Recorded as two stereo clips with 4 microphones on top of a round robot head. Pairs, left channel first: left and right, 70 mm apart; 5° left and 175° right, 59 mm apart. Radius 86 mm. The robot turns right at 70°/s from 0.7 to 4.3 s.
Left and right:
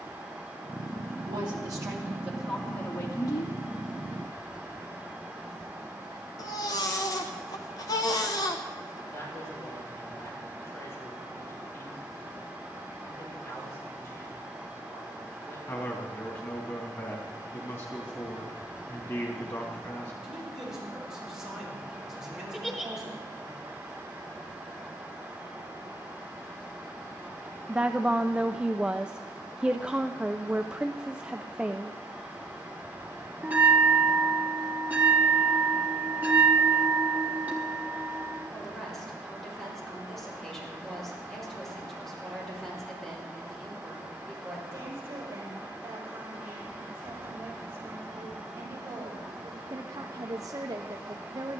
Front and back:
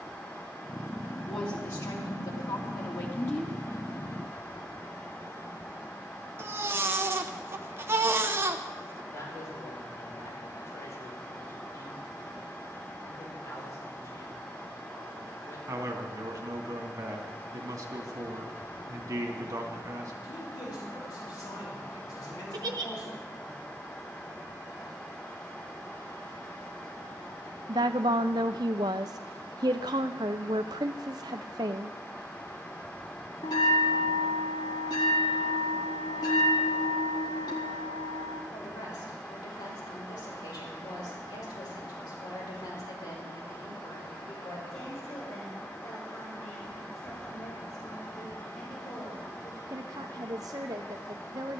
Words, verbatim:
Was it the striking of the clock that awakened you? That was a while ago. I tried to recall speaking. I think Alice did too. What? However, there was no going back. It must go forward. Indeed, the doctor asked. Do you think some some side effects or some anything possible? Vagabond though he was, he had conquered where princes had failed. For the rest, our defense on this occasion was extra essentials what our defense had been in the inquiry before. It is true then that upon the accepting witness Marquis Enrico, the Pinnacut had asserted that the village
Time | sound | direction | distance
1.3 | a woman speaking | 85° right | 3 m
6.4 | a baby crying | 135° left | 1.0 m
9.1 | a man speaking | 40° left | 5.5 m
15.7 | a man speaking | 150° left | 2.5 m
20.2 | a man speaking | 10° right | 7.5 m
22.5 | a giggle | 175° left | 1.5 m
27.7 | a woman speaking | 170° right | 0.5 m
33.4 | a bell | 25° right | 1.4 m
38.5 | a woman speaking | 5° left | 5.5 m
44.7 | a woman speaking | 35° right | 7 m
49.7 | a woman speaking | 140° right | 0.6 m